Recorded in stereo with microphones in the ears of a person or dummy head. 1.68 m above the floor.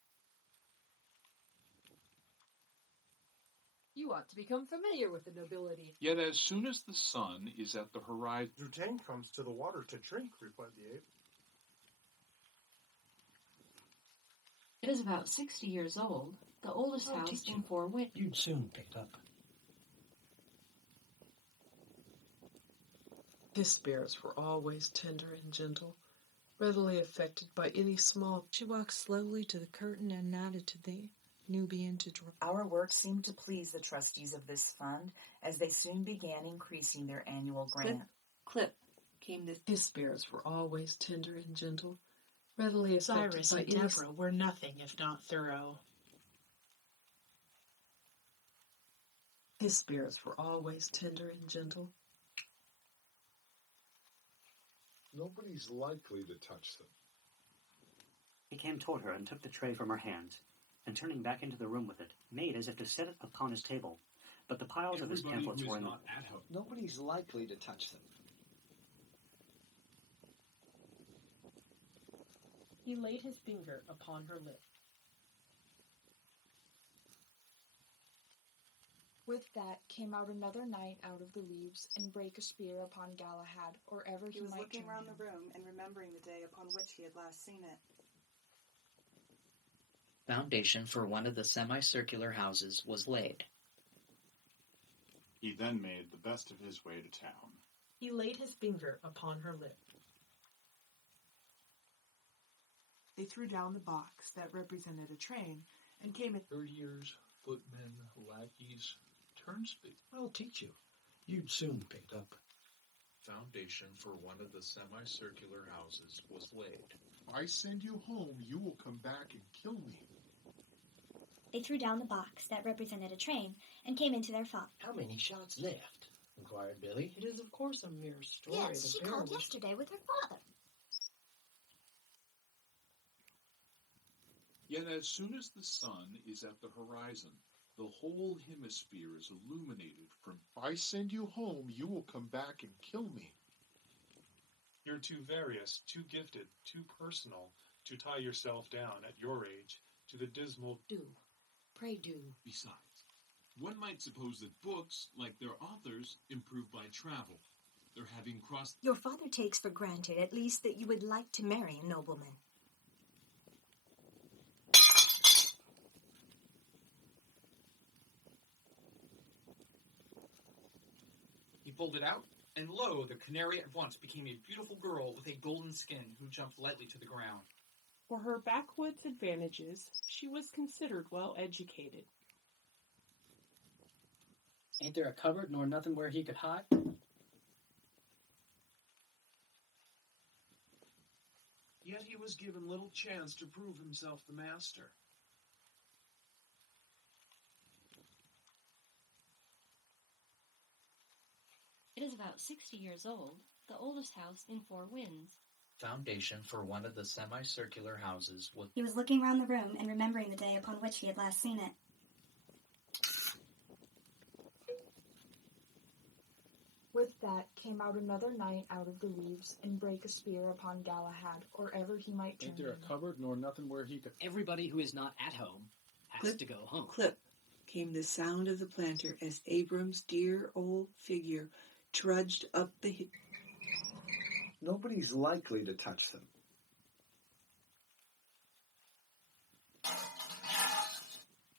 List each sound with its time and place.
4.0 s a woman speaking: 65° left (ahead or behind), 0.9 m; by 5.9 s 35° right (ahead or behind), 0.6 m
6.0 s a man speaking: 5° right (ahead or behind), 0.8 m
8.6 s a man speaking: 15° right (ahead or behind), 1.0 m
14.8 s a woman speaking: 25° left (ahead or behind), 1.4 m
17.1 s a man speaking: 30° left (ahead or behind), 1.9 m
23.6 s a woman speaking: 75° left (ahead or behind), 0.7 m
28.5 s a woman speaking: 55° right (ahead or behind), 0.6 m
32.4 s a woman speaking: 20° left (ahead or behind), 1.4 m
37.8 s a woman speaking: 5° right (ahead or behind), 1.0 m
39.7 s a woman speaking: 60° left (ahead or behind), 1.1 m
43.0 s a woman speaking: 65° left (ahead or behind), 1.0 m
49.6 s a woman speaking: 65° left (ahead or behind), 0.6 m
52.4 s a finger snap: 25° left (ahead or behind), 1.9 m
55.1 s a man speaking: 35° left (ahead or behind), 1.7 m
58.5 s a man speaking: 10° right (ahead or behind), 0.8 m
64.9 s a man speaking: 45° left (ahead or behind), 1.7 m
66.5 s a man speaking: 35° left (ahead or behind), 1.0 m
72.9 s a woman speaking: 25° left (ahead or behind), 0.5 m
79.3 s a woman speaking: 50° left (ahead or behind), 1.0 m
84.3 s a woman speaking: 5° right (ahead or behind), 1.0 m
90.3 s a man speaking: 45° left (ahead or behind), 0.9 m
95.4 s a man speaking: 50° left (ahead or behind), 1.0 m
98.0 s a woman speaking: 75° left (ahead or behind), 1.5 m
103.2 s a woman speaking: 55° left (ahead or behind), 0.9 m
106.5 s a man speaking: 65° left (ahead or behind), 1.4 m
110.1 s a man speaking: 75° left (ahead or behind), 1.5 m
113.2 s a man speaking: 60° left (ahead or behind), 1.4 m
117.3 s a man speaking: 65° left (ahead or behind), 1.6 m
121.5 s a woman speaking: 35° left (ahead or behind), 1.0 m
124.8 s a man speaking: 35° left (ahead or behind), 1.6 m
127.2 s a woman speaking: 45° left (ahead or behind), 1.6 m
128.5 s a woman speaking: 85° left, 0.7 m
134.7 s a man speaking: 35° left (ahead or behind), 1.1 m
140.6 s a man speaking: 5° left (ahead or behind), 0.7 m
144.8 s a man speaking: 55° left (ahead or behind), 1.3 m
150.9 s a woman speaking: 55° left (ahead or behind), 1.3 m
152.4 s a man speaking: 30° left (ahead or behind), 2 m
158.8 s a woman speaking: 75° left (ahead or behind), 0.6 m
164.7 s breaking glass: 25° left (ahead or behind), 1.6 m
171.7 s a man speaking: 40° left (ahead or behind), 1.8 m
178.1 s a woman speaking: 40° left (ahead or behind), 0.6 m
184.8 s a man speaking: 30° left (ahead or behind), 1.2 m
186.7 s a thud: 10° left (ahead or behind), 1.7 m
191.8 s a woman speaking: 40° left (ahead or behind), 1.8 m
202.0 s a woman speaking: 35° left (ahead or behind), 1.0 m
205.8 s a man speaking: 35° left (ahead or behind), 1.7 m
208.8 s a woman speaking: 50° right (ahead or behind), 1.0 m
212.9 s a camera shutter: 15° left (ahead or behind), 1.1 m
214.7 s a cowbell: 5° left (ahead or behind), 0.8 m
216.9 s a woman speaking: 80° left, 0.7 m
222.4 s a man speaking: 30° left (ahead or behind), 0.6 m
224.2 s a man speaking: 45° left (ahead or behind), 0.6 m
226.2 s a woman speaking: 40° left (ahead or behind), 1.3 m
233.1 s a squeak: 15° right (ahead or behind), 1.3 m
234.6 s a man speaking: 15° left (ahead or behind), 1.1 m
239.8 s dishes clattering: 50° left (ahead or behind), 1.8 m